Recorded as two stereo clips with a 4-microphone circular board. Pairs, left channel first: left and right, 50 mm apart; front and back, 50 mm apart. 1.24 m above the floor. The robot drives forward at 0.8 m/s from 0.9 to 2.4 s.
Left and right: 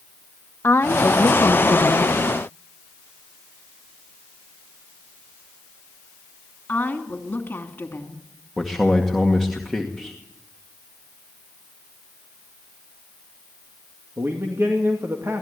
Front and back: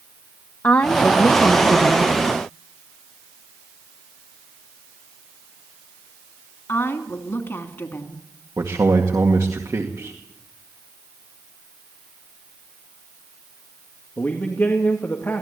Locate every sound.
0.6 s a woman speaking: 45° left, 0.8 m; by 2.1 s 125° left, 0.7 m
6.7 s a woman speaking: 40° left, 2.5 m
8.6 s a man speaking: straight behind, 2 m
14.2 s a man speaking: 50° right, 2.5 m